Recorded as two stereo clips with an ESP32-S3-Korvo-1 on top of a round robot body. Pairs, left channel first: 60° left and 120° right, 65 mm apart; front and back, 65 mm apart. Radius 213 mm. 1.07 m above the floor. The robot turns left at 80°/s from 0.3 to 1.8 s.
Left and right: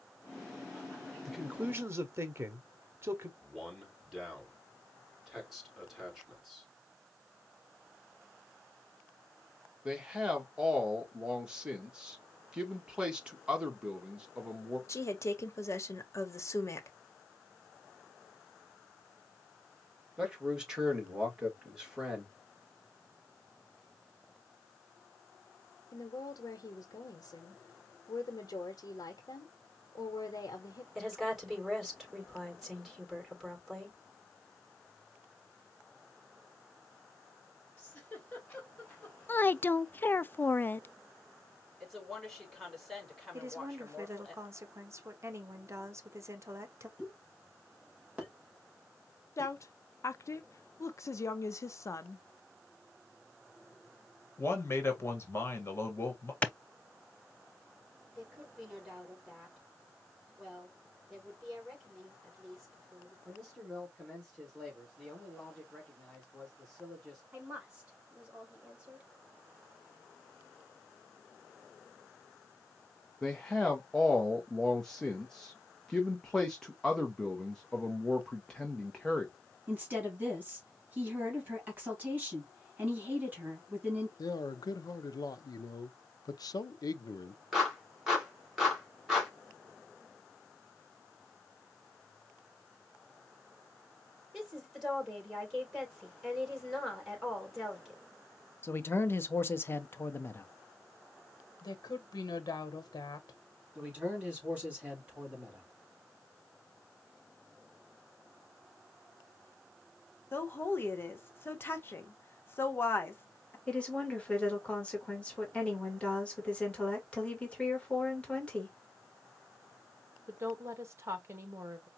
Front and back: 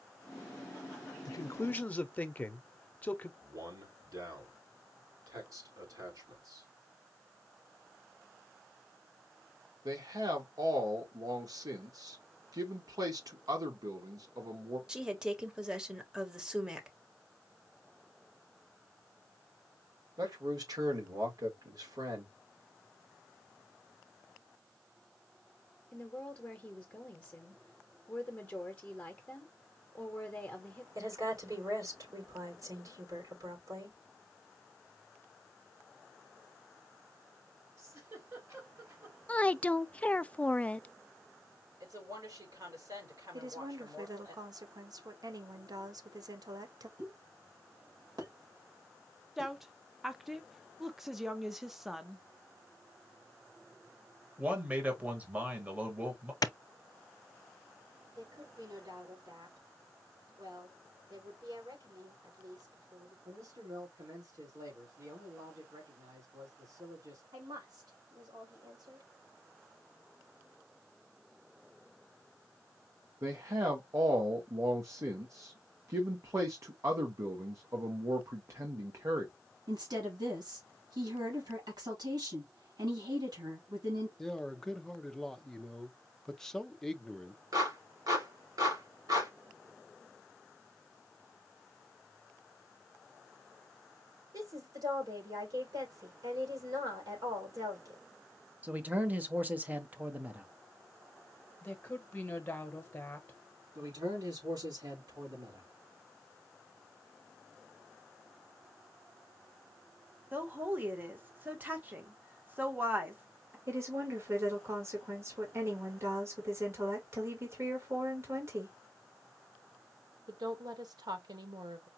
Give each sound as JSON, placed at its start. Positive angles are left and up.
{"t": 1.2, "sound": "a man speaking", "azimuth_deg": -25, "distance_m": 0.6}
{"t": 3.4, "sound": "a man speaking", "azimuth_deg": 155, "distance_m": 2.5}
{"t": 9.8, "sound": "a man speaking", "azimuth_deg": 165, "distance_m": 1.6}
{"t": 14.9, "sound": "a woman speaking", "azimuth_deg": 105, "distance_m": 1.3}
{"t": 20.2, "sound": "a man speaking", "azimuth_deg": 165, "distance_m": 1.9}
{"t": 25.9, "sound": "a woman speaking", "azimuth_deg": 65, "distance_m": 1.1}
{"t": 30.9, "sound": "a woman speaking", "azimuth_deg": 155, "distance_m": 3.0}
{"t": 37.8, "sound": "a giggle", "azimuth_deg": 130, "distance_m": 1.4}
{"t": 39.3, "sound": "a woman speaking", "azimuth_deg": 50, "distance_m": 0.5}
{"t": 41.8, "sound": "a woman speaking", "azimuth_deg": 150, "distance_m": 3.5}
{"t": 43.3, "sound": "a woman speaking", "azimuth_deg": -165, "distance_m": 0.9}
{"t": 47.0, "sound": "a pop", "azimuth_deg": 170, "distance_m": 2.0}
{"t": 49.4, "sound": "a woman speaking", "azimuth_deg": 95, "distance_m": 0.7}
{"t": 54.4, "sound": "a man speaking", "azimuth_deg": 115, "distance_m": 1.4}
{"t": 56.4, "sound": "a clap", "azimuth_deg": -5, "distance_m": 0.7}
{"t": 58.1, "sound": "a woman speaking", "azimuth_deg": 155, "distance_m": 3.5}
{"t": 63.2, "sound": "a man speaking", "azimuth_deg": 150, "distance_m": 2.5}
{"t": 67.3, "sound": "a woman speaking", "azimuth_deg": 170, "distance_m": 2.5}
{"t": 73.2, "sound": "a man speaking", "azimuth_deg": 140, "distance_m": 0.9}
{"t": 79.7, "sound": "a woman speaking", "azimuth_deg": 180, "distance_m": 2.0}
{"t": 84.2, "sound": "a man speaking", "azimuth_deg": 85, "distance_m": 0.6}
{"t": 87.5, "sound": "a clap", "azimuth_deg": 160, "distance_m": 2.5}
{"t": 94.3, "sound": "a woman speaking", "azimuth_deg": 155, "distance_m": 3.5}
{"t": 98.6, "sound": "a man speaking", "azimuth_deg": 115, "distance_m": 0.8}
{"t": 101.6, "sound": "a woman speaking", "azimuth_deg": 60, "distance_m": 1.1}
{"t": 103.8, "sound": "a man speaking", "azimuth_deg": 170, "distance_m": 3.0}
{"t": 110.3, "sound": "a woman speaking", "azimuth_deg": 120, "distance_m": 1.2}
{"t": 113.7, "sound": "a woman speaking", "azimuth_deg": 135, "distance_m": 1.6}
{"t": 120.3, "sound": "a woman speaking", "azimuth_deg": -170, "distance_m": 1.0}